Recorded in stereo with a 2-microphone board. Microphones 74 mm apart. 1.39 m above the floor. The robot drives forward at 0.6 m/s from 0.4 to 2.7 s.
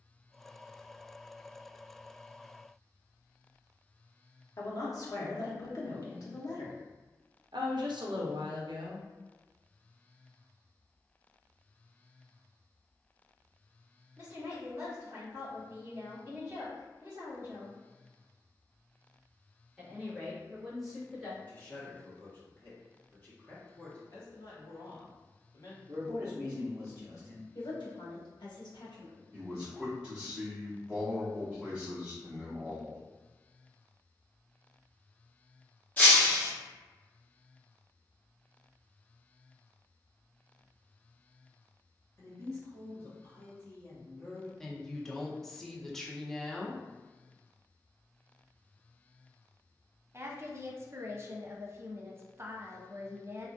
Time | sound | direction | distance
4.6 | a woman speaking | 50° left (ahead or behind) | 0.9 m
7.5 | a woman speaking | 85° right | 0.6 m
14.2 | a woman speaking | 40° right (ahead or behind) | 1.3 m
19.8 | a woman speaking | centre (ahead or behind) | 1.7 m
21.5 | a man speaking | 25° left (ahead or behind) | 1.2 m
24.1 | a man speaking | 75° left (ahead or behind) | 1.0 m
25.9 | a man speaking | 45° right (ahead or behind) | 0.8 m
27.6 | a woman speaking | 85° left | 1.0 m
29.3 | a man speaking | 15° right (ahead or behind) | 1.2 m
36.0 | breaking glass | 25° left (ahead or behind) | 1.3 m
42.2 | a woman speaking | 30° left (ahead or behind) | 1.6 m
44.6 | a woman speaking | 5° left (ahead or behind) | 0.5 m
50.1 | a woman speaking | 35° right (ahead or behind) | 0.5 m